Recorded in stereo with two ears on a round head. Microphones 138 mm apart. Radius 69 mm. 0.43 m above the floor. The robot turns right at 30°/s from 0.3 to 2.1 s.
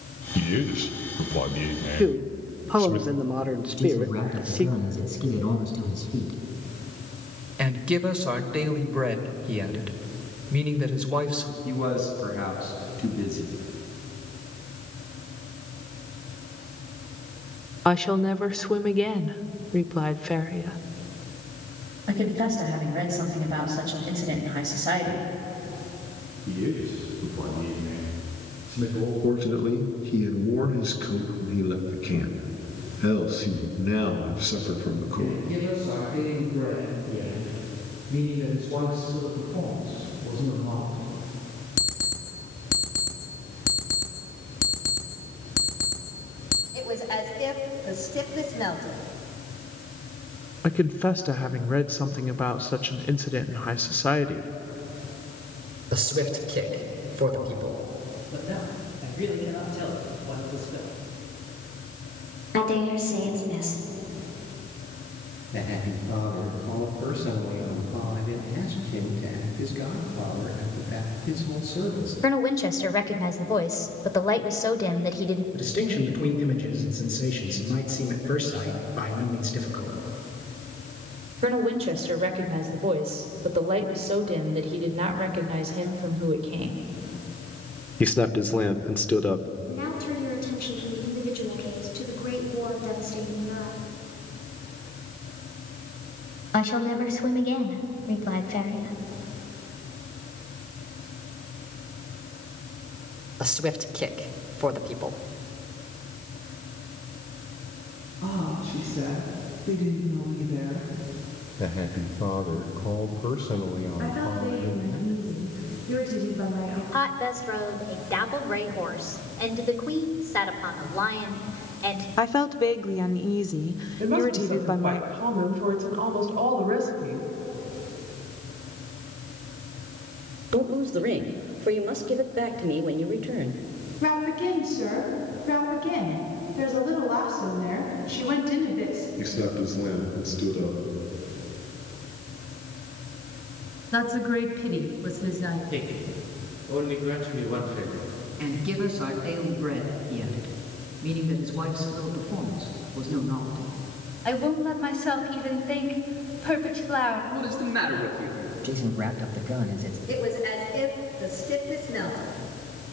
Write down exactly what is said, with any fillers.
He is, replied the ape man. Two, poems Smith. in the modern spirit. Wrapped up the guns and skidded almost to his feet. And give us our daily bread, he added, meaning that his wife's... He was, perhaps, too busy. I shall never swim again, replied Faria. I confess to having read something about such an incident in high society. He is, replied the ape man. Smith. Fortunately, he had worn his coat when he left the camp. Else he would now have suffered from the cold. Give us our daily bread, he added, meaning that his wife's silver performance wasn't unlocked. It was as if the stiffness melted. I confess to having read something about such an incident in high society. A swift kick for the people. But no, I really cannot tell what it was spilled. I dare say it's this. The happy father called personally on Clive and asked him to act as godfather at the baptismal service. Colonel Winchester recognized the voice, but the light was so dim that he didn't... The distinction between images and sensations might seem at first sight by no means difficult. Colonel Winchester recognized the voice, but the light was so dim that he did not recognize him from who it came. He snapped his lamp and stood up. Now turn your attention from the individual case to the great war devastating Europe. I shall never swim again, replied Faria. A swift kick for the people. Ah, she said, they didn't know me there. The happy father called personally on Clive and irritated by my hot best rode a dappled gray horse, and the queen sat upon a lion, and I felt vaguely uneasy, irritated by my common towards in almost all the recipes. Don't lose the ring, for you must give it back to me when you return. Rap again, sir. Rap again. There's a little lass in there. She went in a bit. He snapped his lamp and stood up. That's a great pity, was his name. Take it. Only grant me one favor. And give us our daily bread, he added, meaning that his wife's little performance was no novelty. I won't let myself even think. Perfect flower. What is the matter with you? Jason wrapped up the gun as it's... It was as if the stiffness melted.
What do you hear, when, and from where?
0.3 s a man speaking: 60° left, 1.5 m; by 3.0 s 110° left, 1.5 m
2.0 s a man speaking: 10° right (ahead or behind), 0.8 m
3.8 s a man speaking: 30° left (ahead or behind), 4.5 m
7.6 s a woman speaking: 5° right (ahead or behind), 1.9 m
11.7 s a man speaking: 55° left (ahead or behind), 3 m
17.9 s a woman speaking: 5° left (ahead or behind), 0.8 m
22.1 s a woman speaking: 30° right (ahead or behind), 3 m
26.5 s a man speaking: 20° left (ahead or behind), 4.5 m
29.2 s a man speaking: 70° left (ahead or behind), 3.5 m
35.2 s a woman speaking: 60° left (ahead or behind), 8.5 m
41.8 s an alarm clock: 55° left (ahead or behind), 3 m
46.7 s a woman speaking: 25° left (ahead or behind), 3 m
50.6 s a woman speaking: 10° left (ahead or behind), 0.8 m
55.9 s a man speaking: 35° right (ahead or behind), 5 m
58.3 s a man speaking: 40° left (ahead or behind), 10 m
62.5 s a woman speaking: 60° left (ahead or behind), 8 m
65.5 s a man speaking: 85° left, 8.5 m
72.2 s a woman speaking: 25° left (ahead or behind), 1.7 m
75.5 s a man speaking: 50° left (ahead or behind), 5 m
81.4 s a woman speaking: 40° right (ahead or behind), 1.7 m
88.0 s a man speaking: 10° left (ahead or behind), 1.1 m
89.7 s a woman speaking: 70° left (ahead or behind), 4.5 m
96.5 s a woman speaking: 60° left (ahead or behind), 3 m
103.4 s a man speaking: 5° right (ahead or behind), 1.2 m
108.2 s a woman speaking: 45° left (ahead or behind), 4.5 m
111.6 s a man speaking: 25° left (ahead or behind), 1.4 m
114.0 s a woman speaking: 80° left, 4.5 m
116.9 s a woman speaking: 20° left (ahead or behind), 1.8 m
122.2 s a woman speaking: 25° left (ahead or behind), 0.7 m
124.0 s a woman speaking: 45° right (ahead or behind), 1.8 m
130.5 s a woman speaking: 50° right (ahead or behind), 1.3 m
134.0 s a woman speaking: 70° left (ahead or behind), 4 m
139.2 s a man speaking: 75° left (ahead or behind), 6 m
143.9 s a woman speaking: 20° left (ahead or behind), 3 m
145.7 s a man speaking: 35° left (ahead or behind), 7.5 m
148.4 s a woman speaking: 5° right (ahead or behind), 5.5 m
154.2 s a woman speaking: 10° left (ahead or behind), 3 m
157.3 s a man speaking: 25° right (ahead or behind), 4 m
158.6 s a man speaking: 15° right (ahead or behind), 2.5 m
160.1 s a woman speaking: 20° left (ahead or behind), 6.5 m